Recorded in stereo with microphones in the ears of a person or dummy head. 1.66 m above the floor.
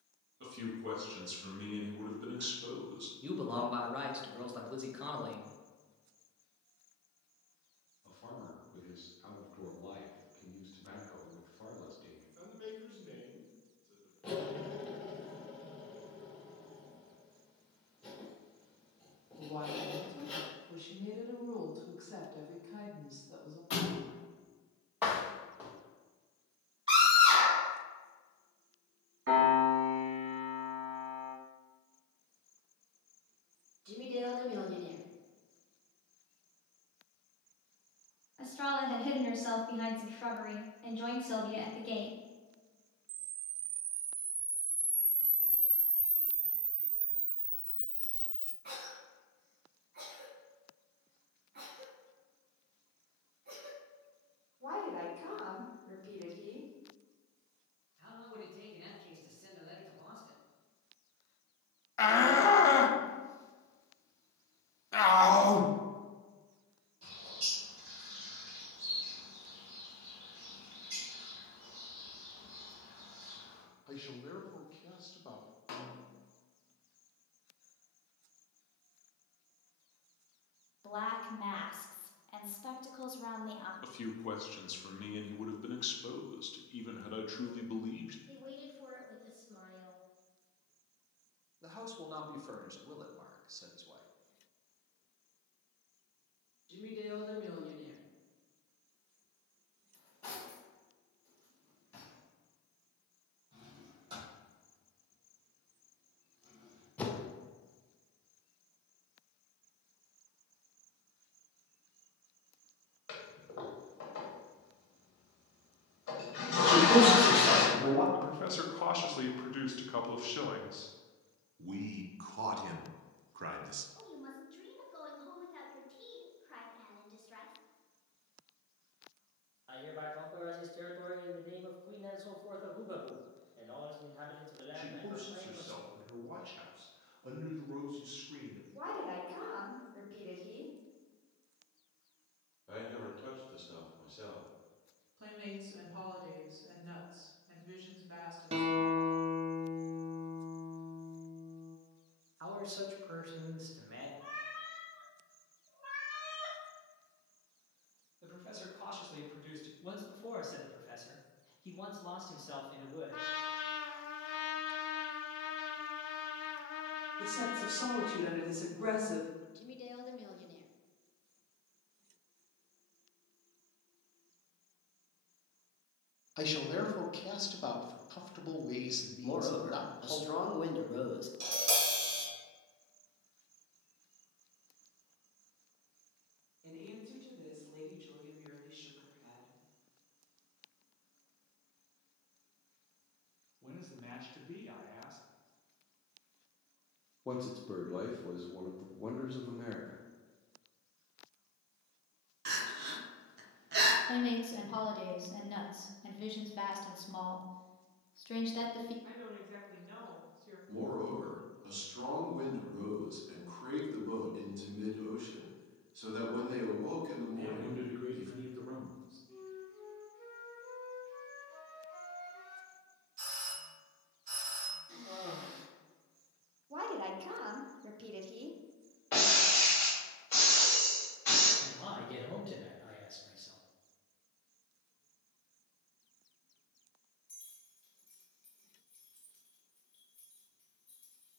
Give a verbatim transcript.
A few questions from me and he would have been exposed. You belong by rights to girls like Lizzie Connolly. A farmer with his out-of-door life can use tobacco with far less danger. And the maker's name? Why for she made it a rule to accept every kindness that was upon her. Jimmie Dale the Millionaire. Estralla had hidden herself behind some shrubbery and joined Sylvia at the gate. Why did I come? Repeated he. How long would it take in that case to send a letter to Boston? I shall therefore cast about. Black masks and spectacles round the eyes. A few questions from me and he would have been exposed, even had I truly believed. He waited for it with a smile. The house will not be furnished, will it, Mark? Said his wife. Jimmie Dale the Millionaire. What? The professor cautiously produced a couple of shillings. We caught him, cried this. Oh, you mustn't dream of going home without your tea, cried Anne in distress. I hereby conquer this territory in the name of Queen and so forth of Hubaboo, and all its inhabitants of the land. She posts herself in her watch house, under the rosy screen. Why did I come? Repeated he. I never touched the stuff myself. Playmates and holidays and nuts and visions vast and small. How are such persons to man? The professor cautiously produced. Once before, said the professor, he once lost himself in a wood. The sense of solitude under this aggressive. Jimmie Dale the Millionaire. I shall therefore cast about for comfortable ways and means. Moreover, not a strong wind arose. In answer to this, Lady Julia merely shook her head. When is the match to be, I asked. Once its bird life was one of the wonders of America. Playmates and holidays and nuts and visions vast and small. Strange that the feet. I don't exactly know, sir. Moreover, a strong wind arose and craved the boat into mid-ocean, so that when they awoke in the morning, they would agree to leave the rooms. Why did I come? Repeated he. Why get home tonight? I asked myself.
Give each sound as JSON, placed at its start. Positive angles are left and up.
{"t": 0.4, "sound": "a man speaking", "side_deg": -70, "distance_m": 1.8}
{"t": 3.2, "sound": "a man speaking", "side_deg": -10, "distance_m": 0.9}
{"t": 8.0, "sound": "a man speaking", "side_deg": 70, "distance_m": 1.5}
{"t": 12.3, "sound": "a man speaking", "side_deg": -70, "distance_m": 1.4}
{"t": 14.2, "sound": "cutlery clinking", "side_deg": 10, "distance_m": 1.1}
{"t": 19.4, "sound": "a woman speaking", "side_deg": -20, "distance_m": 1.9}
{"t": 23.7, "sound": "a thud", "side_deg": 40, "distance_m": 1.6}
{"t": 25.0, "sound": "a door slam", "side_deg": -10, "distance_m": 1.2}
{"t": 26.9, "sound": "a scream", "side_deg": -20, "distance_m": 1.8}
{"t": 29.3, "sound": "a piano", "side_deg": -60, "distance_m": 1.0}
{"t": 33.9, "sound": "a woman speaking", "side_deg": -65, "distance_m": 1.3}
{"t": 38.4, "sound": "a woman speaking", "side_deg": 10, "distance_m": 0.7}
{"t": 43.1, "sound": "a camera shutter", "side_deg": -35, "distance_m": 0.6}
{"t": 48.6, "sound": "a cough", "side_deg": -45, "distance_m": 0.6}
{"t": 54.6, "sound": "a woman speaking", "side_deg": -65, "distance_m": 1.6}
{"t": 58.0, "sound": "a man speaking", "side_deg": -50, "distance_m": 1.4}
{"t": 62.0, "sound": "a shout", "side_deg": 20, "distance_m": 0.7}
{"t": 67.0, "sound": "a bird", "side_deg": -35, "distance_m": 1.7}
{"t": 73.9, "sound": "a man speaking", "side_deg": 25, "distance_m": 0.8}
{"t": 75.7, "sound": "a snare drum", "side_deg": 55, "distance_m": 0.7}
{"t": 80.8, "sound": "a woman speaking", "side_deg": 30, "distance_m": 0.8}
{"t": 83.8, "sound": "a man speaking", "side_deg": 50, "distance_m": 0.8}
{"t": 88.3, "sound": "a woman speaking", "side_deg": -20, "distance_m": 1.1}
{"t": 91.6, "sound": "a man speaking", "side_deg": -20, "distance_m": 0.6}
{"t": 96.7, "sound": "a woman speaking", "side_deg": 65, "distance_m": 1.4}
{"t": 99.9, "sound": "cutlery clinking", "side_deg": 10, "distance_m": 1.9}
{"t": 103.5, "sound": "a drawer", "side_deg": -35, "distance_m": 1.2}
{"t": 107.0, "sound": "a whoosh", "side_deg": 10, "distance_m": 0.6}
{"t": 113.1, "sound": "a toilet flushing", "side_deg": 70, "distance_m": 1.4}
{"t": 116.7, "sound": "a man speaking", "side_deg": -20, "distance_m": 1.4}
{"t": 118.1, "sound": "a man speaking", "side_deg": 85, "distance_m": 0.8}
{"t": 121.6, "sound": "a man speaking", "side_deg": -65, "distance_m": 0.5}
{"t": 124.0, "sound": "a woman speaking", "side_deg": 5, "distance_m": 1.3}
{"t": 129.7, "sound": "a man speaking", "side_deg": -25, "distance_m": 1.3}
{"t": 134.7, "sound": "a man speaking", "side_deg": -60, "distance_m": 0.6}
{"t": 138.7, "sound": "a woman speaking", "side_deg": -20, "distance_m": 1.6}
{"t": 142.7, "sound": "a man speaking", "side_deg": 5, "distance_m": 1.6}
{"t": 145.2, "sound": "a woman speaking", "side_deg": -70, "distance_m": 1.1}
{"t": 148.5, "sound": "a guitar", "side_deg": -40, "distance_m": 0.6}
{"t": 152.4, "sound": "a man speaking", "side_deg": -60, "distance_m": 0.7}
{"t": 154.2, "sound": "a cat meowing", "side_deg": -10, "distance_m": 1.1}
{"t": 158.2, "sound": "a man speaking", "side_deg": -45, "distance_m": 1.9}
{"t": 159.8, "sound": "a man speaking", "side_deg": 20, "distance_m": 1.6}
{"t": 163.1, "sound": "a trumpet", "side_deg": 80, "distance_m": 0.5}
{"t": 167.2, "sound": "a woman speaking", "side_deg": -10, "distance_m": 1.7}
{"t": 169.6, "sound": "a woman speaking", "side_deg": 40, "distance_m": 0.7}
{"t": 176.4, "sound": "a man speaking", "side_deg": 25, "distance_m": 0.9}
{"t": 179.2, "sound": "a man speaking", "side_deg": 40, "distance_m": 0.8}
{"t": 181.4, "sound": "tapping", "side_deg": -70, "distance_m": 1.6}
{"t": 186.6, "sound": "a woman speaking", "side_deg": -35, "distance_m": 1.5}
{"t": 193.6, "sound": "a man speaking", "side_deg": -30, "distance_m": 0.7}
{"t": 197.2, "sound": "a man speaking", "side_deg": 5, "distance_m": 0.5}
{"t": 202.4, "sound": "crying", "side_deg": -65, "distance_m": 0.6}
{"t": 204.1, "sound": "a woman speaking", "side_deg": 35, "distance_m": 0.8}
{"t": 209.0, "sound": "a woman speaking", "side_deg": -55, "distance_m": 0.8}
{"t": 210.7, "sound": "a man speaking", "side_deg": -75, "distance_m": 1.3}
{"t": 217.3, "sound": "a man speaking", "side_deg": -60, "distance_m": 1.1}
{"t": 219.3, "sound": "a flute", "side_deg": -15, "distance_m": 1.5}
{"t": 223.2, "sound": "a doorbell", "side_deg": -55, "distance_m": 1.8}
{"t": 224.9, "sound": "a cough", "side_deg": -45, "distance_m": 1.8}
{"t": 226.7, "sound": "a woman speaking", "side_deg": -35, "distance_m": 0.6}
{"t": 229.1, "sound": "breaking glass", "side_deg": 15, "distance_m": 1.2}
{"t": 231.6, "sound": "a man speaking", "side_deg": 10, "distance_m": 0.7}
{"t": 237.3, "sound": "keys jangling", "side_deg": 10, "distance_m": 0.7}